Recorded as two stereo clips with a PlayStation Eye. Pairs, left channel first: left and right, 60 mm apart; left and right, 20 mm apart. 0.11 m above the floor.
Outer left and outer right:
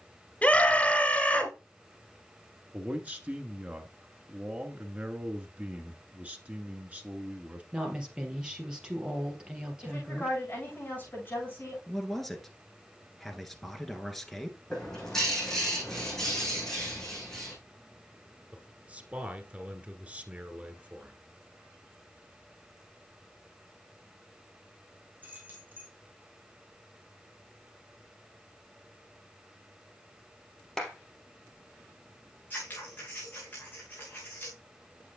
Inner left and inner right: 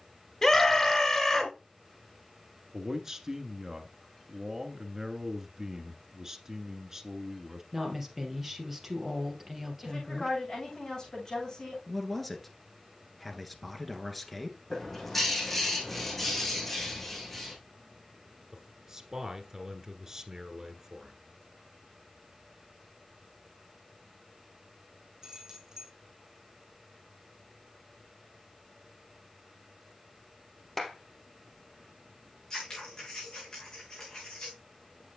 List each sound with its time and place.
0.4 s a scream: 20° left (ahead or behind), 1.8 m
2.7 s a man speaking: 25° right (ahead or behind), 1.1 m
7.7 s a woman speaking: 15° right (ahead or behind), 3 m
9.8 s a woman speaking: 25° left (ahead or behind), 8.5 m
11.9 s a man speaking: centre (ahead or behind), 1.6 m
14.7 s a bird: 10° left (ahead or behind), 5 m
18.5 s a man speaking: 25° right (ahead or behind), 1.4 m
25.2 s keys jangling: 30° right (ahead or behind), 4 m
30.8 s a clap: 5° left (ahead or behind), 3 m
32.5 s scissors: 30° left (ahead or behind), 5 m